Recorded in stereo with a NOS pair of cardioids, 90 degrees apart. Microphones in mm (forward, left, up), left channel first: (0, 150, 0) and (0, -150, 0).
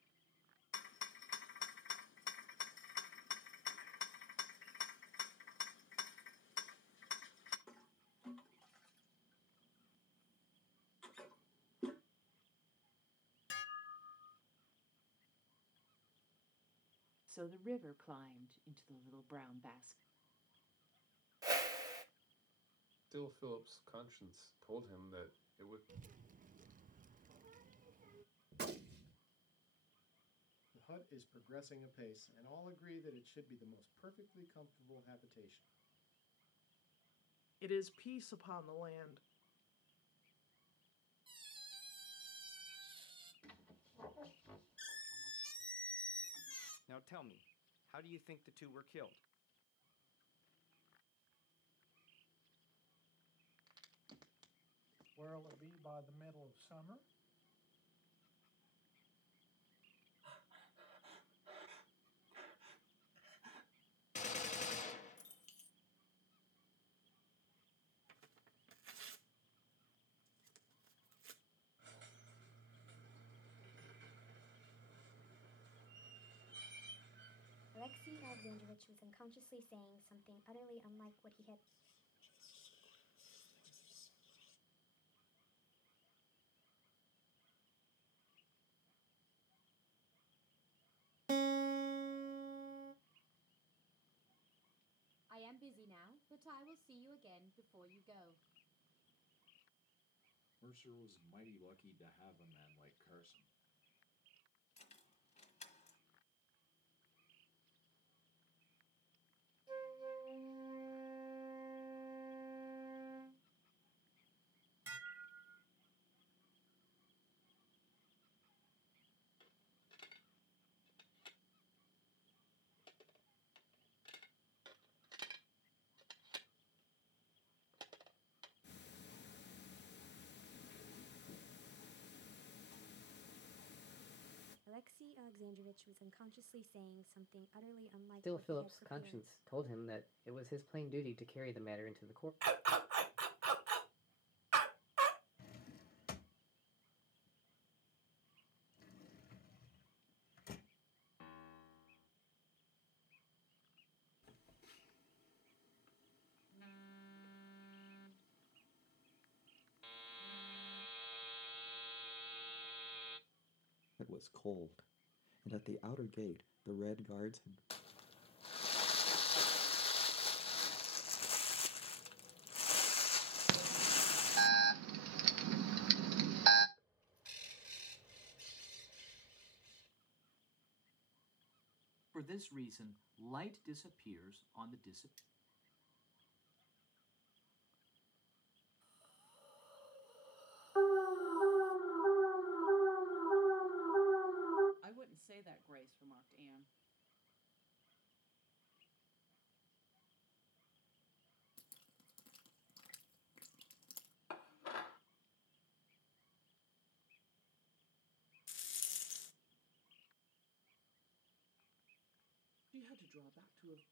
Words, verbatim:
So the river climbed into the little brown basket. Still, Philip's conscience told him that it would... The hut is progressing apace, and all agree that it should be the most perfectly comfortable habitation. It is peace upon the land. Now tell me, how do you think the two were killed? Where'll it be by the middle of summer? Alexei Alexandrovich was unconsciously saying something utterly unlike what he had... I am busy now, but I will see you again before you go. Mercer was mighty lucky to have a man like Carson. Alexei Alexandrovich was unconsciously saying something utterly unlike... Still, Philip's conscience told him that it was his plain duty to carry the matter into the court. It was cold, and at the outer gate the Red Guards had... For this reason, light disappears on the disappear. I wouldn't say that, Grace, remarked Anne. She had to draw back to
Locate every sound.
0.7 s a rattle: 45° left, 0.7 m
7.7 s a toilet flushing: straight ahead, 0.9 m
13.5 s dishes clattering: 45° left, 0.6 m
17.3 s a woman speaking: 5° right, 1.2 m
21.4 s a whoosh: 15° right, 1.2 m
23.1 s a man speaking: 15° right, 1.5 m
25.9 s a child speaking: 30° right, 0.5 m
28.5 s a gunshot: 35° right, 1.3 m
30.7 s a man speaking: 45° left, 1.4 m
37.6 s a woman speaking: 60° left, 0.8 m
41.3 s a squeak: 20° right, 0.7 m
43.4 s a squeak: 5° left, 1.5 m
46.9 s a man speaking: 70° left, 0.6 m
53.7 s a crack: 15° right, 1.1 m
55.2 s a man speaking: 5° right, 1.8 m
60.2 s breathing: 20° right, 1.2 m
64.2 s a gunshot: 25° left, 0.9 m
68.1 s tearing paper: 50° right, 0.8 m
71.8 s a squeak: 40° right, 1.4 m
77.7 s a woman speaking: 5° left, 1.6 m
81.7 s whispering: 50° left, 1.0 m
91.3 s a guitar: 30° right, 1.2 m
95.3 s a woman speaking: 15° right, 1.6 m
100.6 s a man speaking: 20° left, 1.2 m
104.8 s keys jangling: 25° left, 1.5 m
109.7 s a flute: 15° right, 0.9 m
114.9 s dishes clattering: 5° right, 1.9 m
119.4 s a dropped coin: 15° left, 1.2 m
124.7 s a dropped coin: 15° right, 0.8 m
128.6 s ticking: 40° left, 0.8 m
134.7 s a woman speaking: 50° right, 0.7 m
138.2 s a man speaking: 5° left, 0.6 m
142.4 s a dog barking: 70° right, 1.5 m
145.4 s a drawer: 35° left, 0.6 m
151.2 s a piano: 65° left, 0.9 m
154.2 s a phone buzzing: 35° left, 1.2 m
159.8 s a buzzer: 5° right, 1.7 m
164.0 s a man speaking: 25° left, 0.6 m
167.7 s crumpling: 20° left, 0.5 m
173.5 s an alarm: 70° right, 0.7 m
176.8 s a bird: 5° right, 1.7 m
182.1 s a man speaking: 5° right, 1.9 m
185.2 s cutlery clinking: 30° right, 1.3 m
188.8 s a hiss: 5° right, 1.9 m
190.8 s an alarm: 5° left, 1.4 m
194.8 s a woman speaking: 30° right, 1.5 m
201.6 s dripping: 20° left, 1.0 m
204.3 s dishes clattering: 70° left, 1.2 m
208.5 s a rattle: 45° left, 0.6 m
212.7 s a woman speaking: 55° right, 1.0 m